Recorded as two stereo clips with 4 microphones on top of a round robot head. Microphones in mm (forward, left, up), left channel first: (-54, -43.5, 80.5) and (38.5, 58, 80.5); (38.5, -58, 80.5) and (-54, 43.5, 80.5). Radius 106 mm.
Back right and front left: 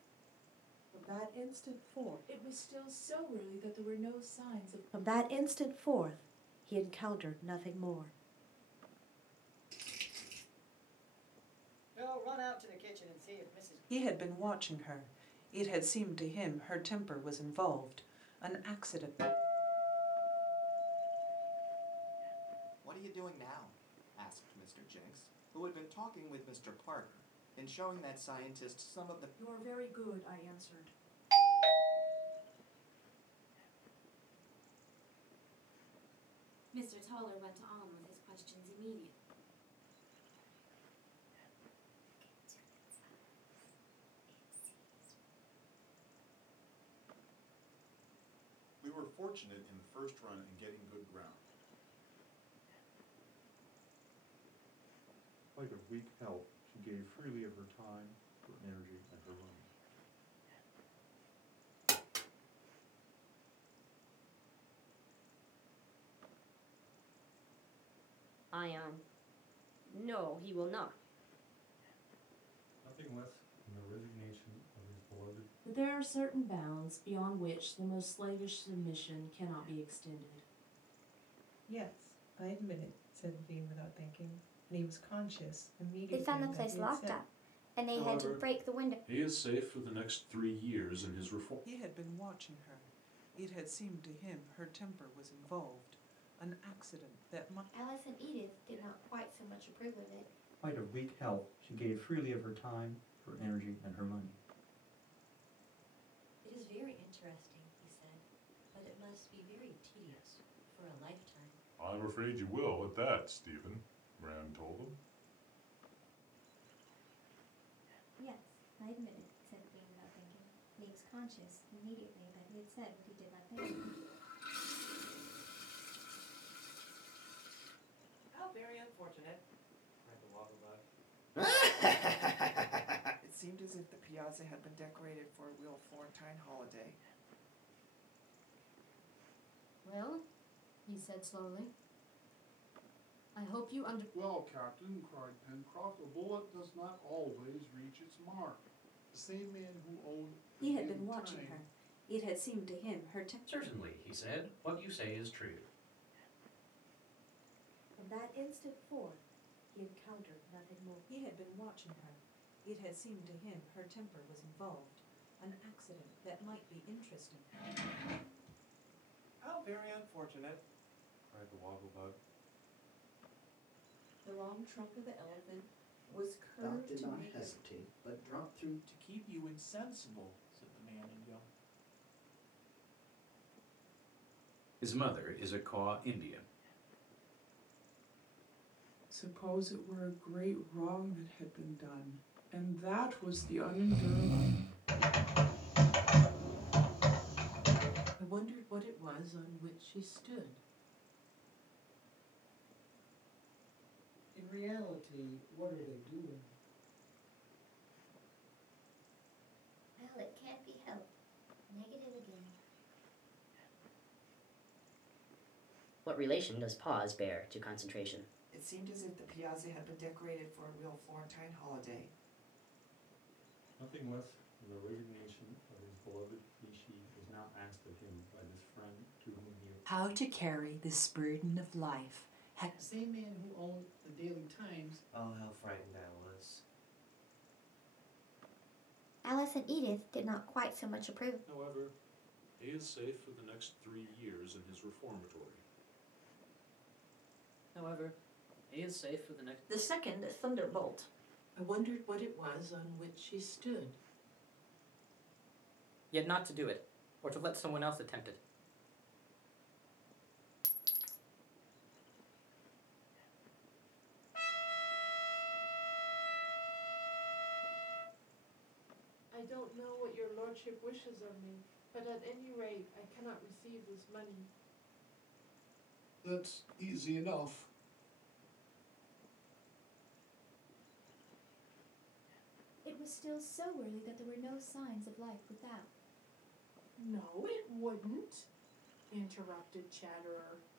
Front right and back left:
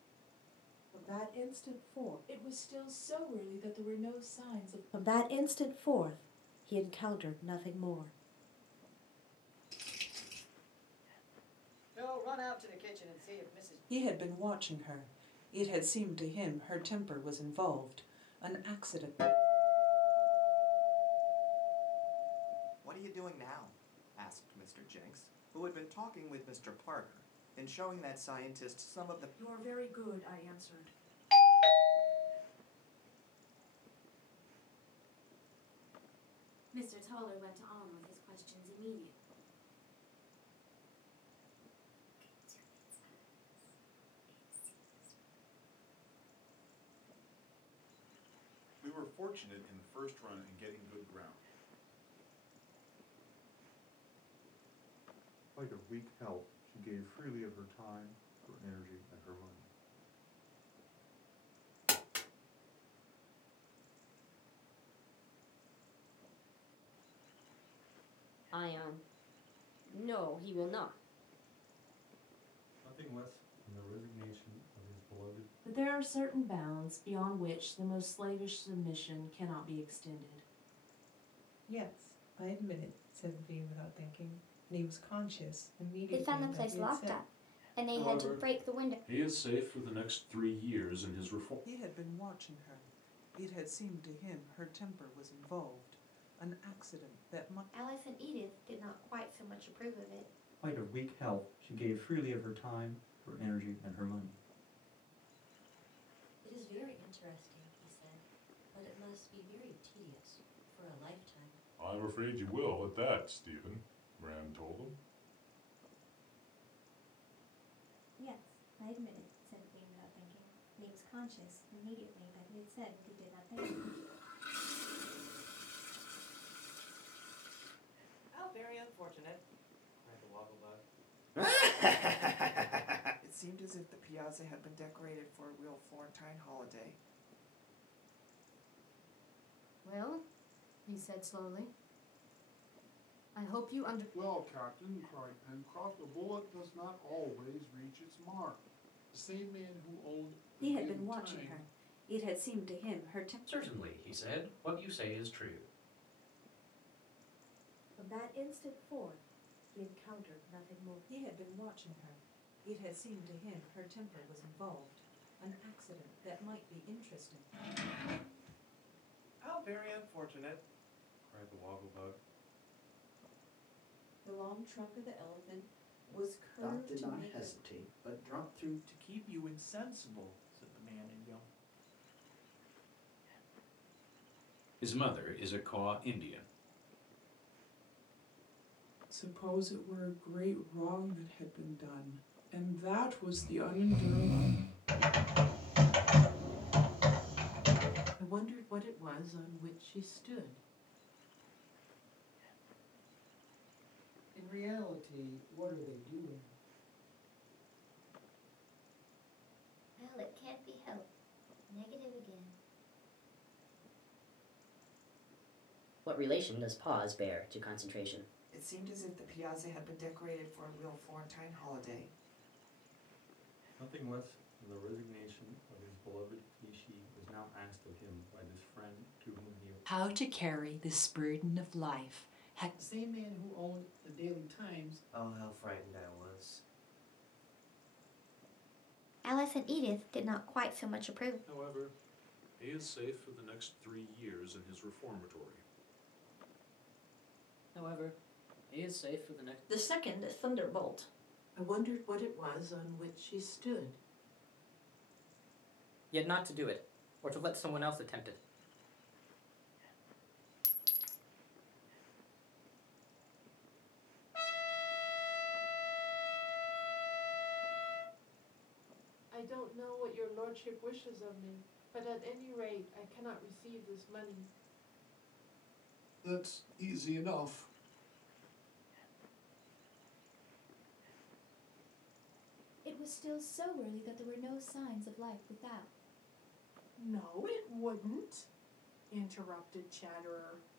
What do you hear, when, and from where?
0.9 s a woman speaking: straight ahead, 1.6 m; by 2.2 s 25° right, 1.0 m
2.3 s a woman speaking: 35° left, 2 m
4.9 s a woman speaking: 35° right, 0.8 m
9.7 s crumpling: 40° left, 1.8 m
11.9 s a man speaking: 50° left, 1.5 m
13.9 s a woman speaking: 145° left, 0.8 m
19.2 s a guitar: 30° left, 2.0 m
22.8 s a man speaking: 105° right, 0.9 m
29.4 s a woman speaking: 115° right, 2 m
31.3 s a doorbell: 40° left, 1.4 m
36.7 s a woman speaking: 70° left, 1.4 m
42.2 s whispering: 25° left, 1.8 m
48.8 s a man speaking: 65° left, 1.1 m
55.6 s a man speaking: 15° left, 1.7 m
61.9 s crumpling: 70° left, 1.2 m
68.5 s a man speaking: 25° right, 0.7 m
72.8 s a man speaking: 110° right, 2 m
75.7 s a woman speaking: 130° right, 1.9 m
81.7 s a woman speaking: 95° right, 1.4 m
86.1 s a woman speaking: 100° left, 0.8 m
88.0 s a man speaking: 60° left, 1.3 m
91.7 s a woman speaking: 45° right, 0.8 m
97.7 s a woman speaking: 150° right, 1.6 m
100.6 s a man speaking: 90° right, 1.7 m
106.4 s a woman speaking: 15° left, 2.5 m
111.8 s a man speaking: 95° left, 0.9 m
118.2 s a woman speaking: 85° left, 1.2 m
123.6 s a toilet flushing: 120° right, 0.7 m
128.3 s a man speaking: 100° right, 1.4 m
131.4 s laughter: 170° right, 0.7 m
133.2 s a woman speaking: 5° right, 1.0 m
139.8 s a woman speaking: 100° right, 0.8 m
144.1 s a man speaking: 10° left, 1.5 m
149.1 s a man speaking: 75° right, 1.1 m
150.6 s a woman speaking: 155° right, 0.8 m
153.5 s a man speaking: 110° right, 1.7 m
158.0 s a woman speaking: 50° left, 2.5 m
161.1 s a woman speaking: 175° right, 1.3 m
167.5 s a drawer: 135° right, 1.6 m
169.4 s a man speaking: 60° left, 1.4 m
174.2 s a woman speaking: 10° right, 1.6 m
176.6 s a man speaking: 110° right, 1.7 m
178.9 s a man speaking: 120° right, 1.1 m
184.8 s a man speaking: 15° right, 1.0 m
189.1 s a woman speaking: 55° right, 1.1 m
193.3 s snoring: 90° left, 0.6 m
194.9 s typing on a keyboard: straight behind, 1.0 m
198.2 s a woman speaking: 25° left, 1.0 m
204.3 s a man speaking: 115° right, 2 m
210.0 s a woman speaking: 50° left, 1.7 m
216.1 s a man speaking: 150° left, 0.7 m
218.5 s a woman speaking: 40° left, 2.5 m
223.8 s a man speaking: 155° right, 1.8 m
229.9 s a woman speaking: 55° left, 0.7 m
232.8 s a man speaking: 25° left, 2.0 m
235.1 s a man speaking: 110° right, 1.9 m
239.2 s a woman speaking: 125° right, 0.7 m
241.5 s a man speaking: 40° left, 1.0 m
247.8 s a man speaking: 40° right, 1.0 m
249.7 s a woman speaking: 20° right, 1.4 m
251.6 s a woman speaking: 20° left, 1.7 m
256.1 s a man speaking: 90° left, 0.8 m
260.6 s a clink: 90° right, 0.6 m
264.3 s a trumpet: 115° right, 1.9 m
269.3 s a woman speaking: 130° right, 1.8 m
276.2 s a man speaking: 110° right, 1.9 m
282.9 s a woman speaking: 85° right, 0.8 m
287.0 s a woman speaking: 10° left, 1.6 m